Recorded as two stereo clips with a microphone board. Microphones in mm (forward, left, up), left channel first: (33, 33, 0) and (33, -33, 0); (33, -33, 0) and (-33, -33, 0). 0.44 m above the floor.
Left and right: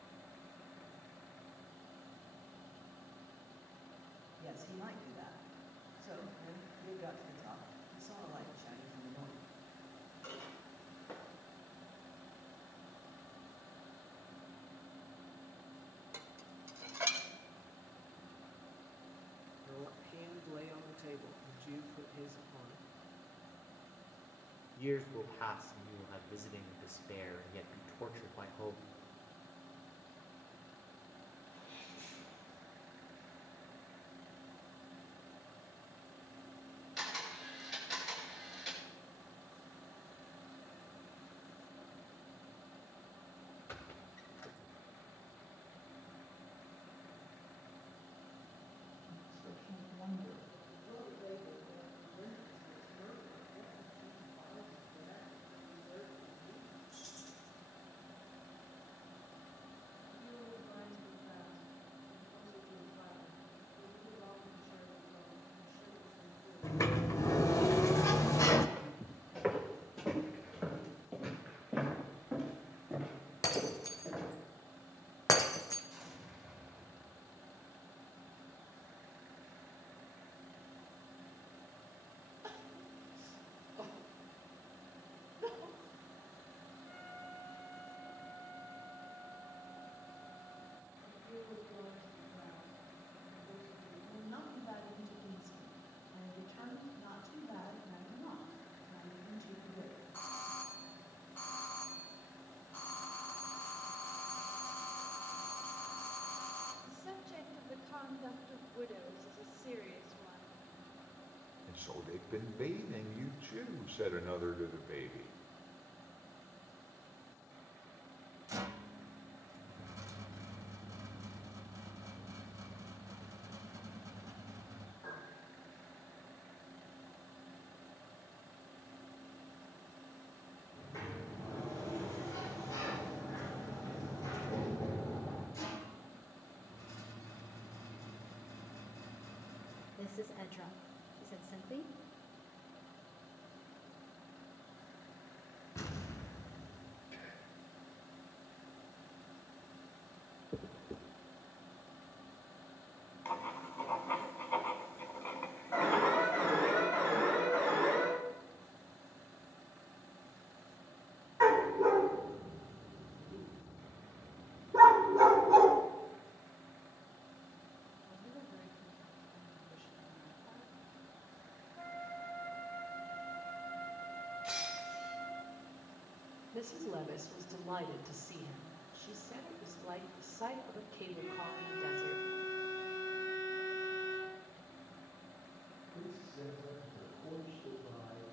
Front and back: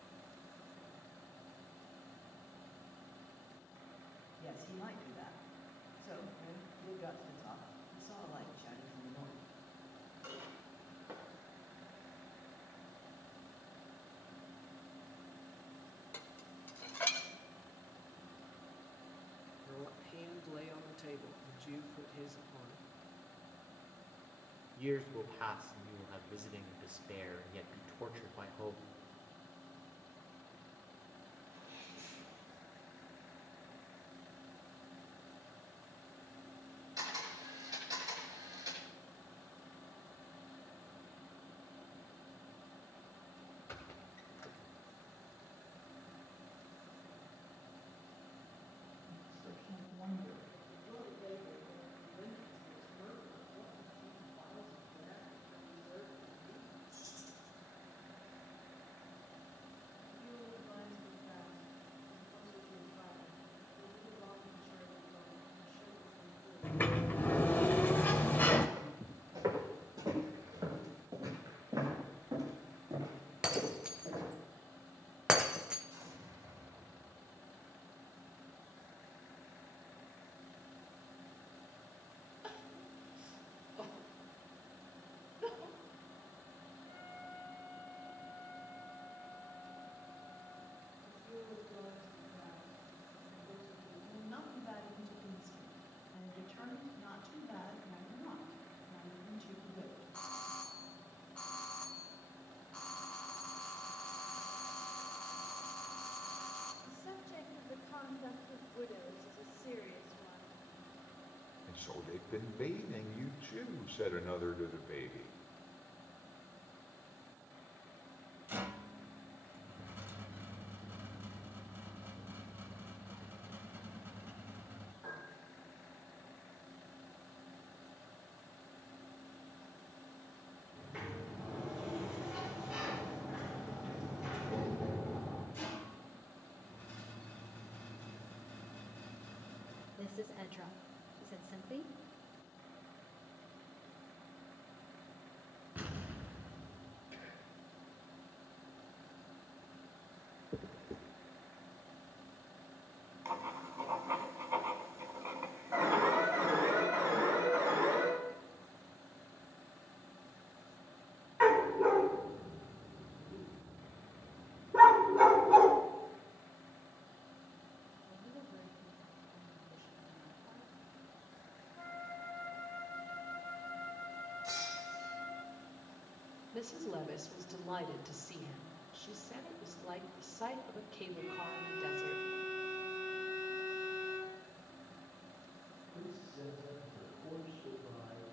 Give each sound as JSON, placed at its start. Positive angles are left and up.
{"t": 4.4, "sound": "a man speaking", "azimuth_deg": -50, "distance_m": 2.5}
{"t": 10.2, "sound": "dishes clattering", "azimuth_deg": 140, "distance_m": 3.5}
{"t": 16.1, "sound": "dishes clattering", "azimuth_deg": -50, "distance_m": 1.0}
{"t": 19.6, "sound": "a man speaking", "azimuth_deg": -95, "distance_m": 0.8}
{"t": 24.8, "sound": "a man speaking", "azimuth_deg": 120, "distance_m": 1.0}
{"t": 31.5, "sound": "a sneeze", "azimuth_deg": 140, "distance_m": 5.5}
{"t": 37.0, "sound": "a camera shutter", "azimuth_deg": 180, "distance_m": 5.5}
{"t": 43.7, "sound": "a squeak", "azimuth_deg": 45, "distance_m": 1.5}
{"t": 49.1, "sound": "a woman speaking", "azimuth_deg": 140, "distance_m": 2.5}
{"t": 50.5, "sound": "a woman speaking", "azimuth_deg": 90, "distance_m": 5.0}
{"t": 56.9, "sound": "keys jangling", "azimuth_deg": 180, "distance_m": 4.0}
{"t": 60.0, "sound": "a woman speaking", "azimuth_deg": 80, "distance_m": 5.0}
{"t": 66.6, "sound": "a sliding door", "azimuth_deg": 55, "distance_m": 0.7}
{"t": 68.8, "sound": "footsteps", "azimuth_deg": 175, "distance_m": 4.0}
{"t": 73.4, "sound": "breaking glass", "azimuth_deg": 105, "distance_m": 1.2}
{"t": 75.9, "sound": "an explosion", "azimuth_deg": -175, "distance_m": 2.5}
{"t": 82.4, "sound": "crying", "azimuth_deg": -110, "distance_m": 1.9}
{"t": 86.8, "sound": "a trumpet", "azimuth_deg": 145, "distance_m": 7.0}
{"t": 91.0, "sound": "a woman speaking", "azimuth_deg": 125, "distance_m": 4.5}
{"t": 94.0, "sound": "a woman speaking", "azimuth_deg": 85, "distance_m": 6.0}
{"t": 100.1, "sound": "a doorbell", "azimuth_deg": 60, "distance_m": 1.8}
{"t": 106.8, "sound": "a woman speaking", "azimuth_deg": -10, "distance_m": 1.8}
{"t": 111.7, "sound": "a man speaking", "azimuth_deg": -45, "distance_m": 1.2}
{"t": 118.5, "sound": "a rattle", "azimuth_deg": -120, "distance_m": 0.6}
{"t": 125.0, "sound": "a piano", "azimuth_deg": 115, "distance_m": 7.0}
{"t": 130.8, "sound": "a sliding door", "azimuth_deg": 105, "distance_m": 6.5}
{"t": 135.5, "sound": "a rattle", "azimuth_deg": 60, "distance_m": 4.5}
{"t": 140.0, "sound": "a woman speaking", "azimuth_deg": 125, "distance_m": 1.1}
{"t": 145.8, "sound": "an explosion", "azimuth_deg": 125, "distance_m": 0.9}
{"t": 147.1, "sound": "whispering", "azimuth_deg": 135, "distance_m": 2.5}
{"t": 150.5, "sound": "a dropped coin", "azimuth_deg": 170, "distance_m": 0.7}
{"t": 153.2, "sound": "writing", "azimuth_deg": 140, "distance_m": 0.8}
{"t": 155.7, "sound": "an alarm", "azimuth_deg": 140, "distance_m": 5.0}
{"t": 161.4, "sound": "a dog barking", "azimuth_deg": -115, "distance_m": 1.9}
{"t": 168.1, "sound": "a woman speaking", "azimuth_deg": 170, "distance_m": 2.5}
{"t": 171.8, "sound": "a flute", "azimuth_deg": 45, "distance_m": 1.0}
{"t": 174.4, "sound": "breaking glass", "azimuth_deg": -170, "distance_m": 5.5}
{"t": 176.5, "sound": "a woman speaking", "azimuth_deg": -95, "distance_m": 1.7}
{"t": 181.2, "sound": "a violin", "azimuth_deg": 115, "distance_m": 3.0}
{"t": 185.9, "sound": "a man speaking", "azimuth_deg": 125, "distance_m": 3.0}